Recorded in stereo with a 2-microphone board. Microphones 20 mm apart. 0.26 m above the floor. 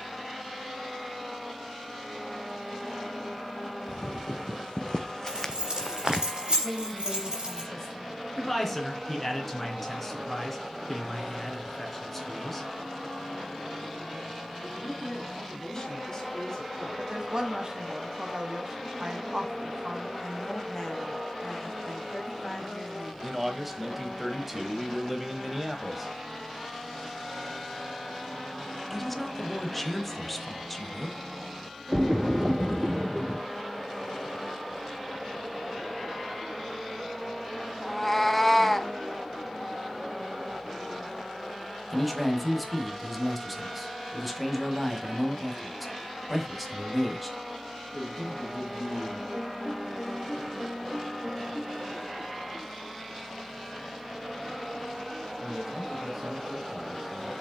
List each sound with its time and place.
3.9 s footsteps: 70° left (ahead or behind), 1.3 m; by 6.3 s 10° right (ahead or behind), 1.0 m
5.3 s keys jangling: 50° right (ahead or behind), 3.5 m
6.6 s a woman speaking: 20° left (ahead or behind), 4 m
8.4 s a man speaking: 5° left (ahead or behind), 2.5 m
14.6 s a man speaking: 25° left (ahead or behind), 4 m
17.0 s a woman speaking: 40° right (ahead or behind), 1.6 m
20.2 s a woman speaking: 30° left (ahead or behind), 1.6 m
23.2 s a man speaking: 5° right (ahead or behind), 1.0 m
28.9 s a woman speaking: 15° left (ahead or behind), 1.1 m
31.9 s a splash: 45° right (ahead or behind), 0.9 m
37.8 s a cat meowing: 15° left (ahead or behind), 0.8 m
41.9 s a man speaking: 10° left (ahead or behind), 1.5 m
47.9 s a man speaking: 40° left (ahead or behind), 2.5 m
49.3 s a piano: 20° right (ahead or behind), 3.5 m
55.4 s a man speaking: 10° right (ahead or behind), 1.8 m